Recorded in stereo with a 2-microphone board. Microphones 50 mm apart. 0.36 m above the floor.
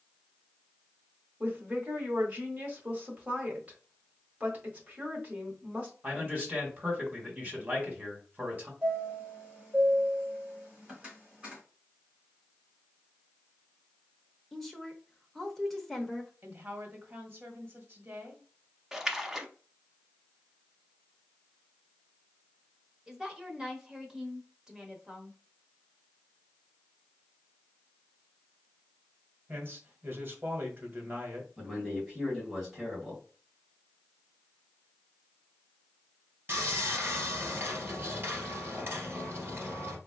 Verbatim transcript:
With vigor your genius will supply it, but its purity must... I understand perfectly that you should like it here for a time. In short, all through December... And how are the crown servants of today? Is that your knife, Harry King? Demanded Song. Hence, it is folly to deny it. But when they appeared, it was terrible.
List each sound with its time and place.
1.4 s a woman speaking: 30° right (ahead or behind), 1.6 m
6.0 s a man speaking: 35° right (ahead or behind), 1.6 m
8.8 s a chime: 20° right (ahead or behind), 1.8 m
14.5 s a woman speaking: 5° left (ahead or behind), 0.9 m
16.4 s a woman speaking: 45° right (ahead or behind), 1.2 m
18.9 s a splash: 10° right (ahead or behind), 0.5 m
23.1 s a woman speaking: 10° right (ahead or behind), 1.0 m
29.5 s a man speaking: 45° right (ahead or behind), 1.6 m
31.6 s a man speaking: 5° right (ahead or behind), 2 m
36.5 s sawing: 50° right (ahead or behind), 2.5 m